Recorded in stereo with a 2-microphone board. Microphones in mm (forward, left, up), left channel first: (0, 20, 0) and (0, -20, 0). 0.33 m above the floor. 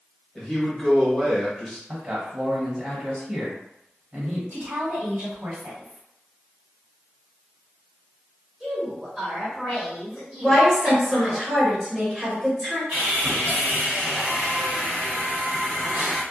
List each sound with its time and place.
0.3 s a man speaking: 15° left (ahead or behind), 1.1 m
1.9 s a man speaking: 30° right (ahead or behind), 1.4 m
4.5 s a woman speaking: 55° right (ahead or behind), 2.0 m
8.6 s a woman speaking: 15° right (ahead or behind), 1.2 m
10.4 s a woman speaking: 10° right (ahead or behind), 1.4 m
12.9 s sawing: 20° right (ahead or behind), 1.6 m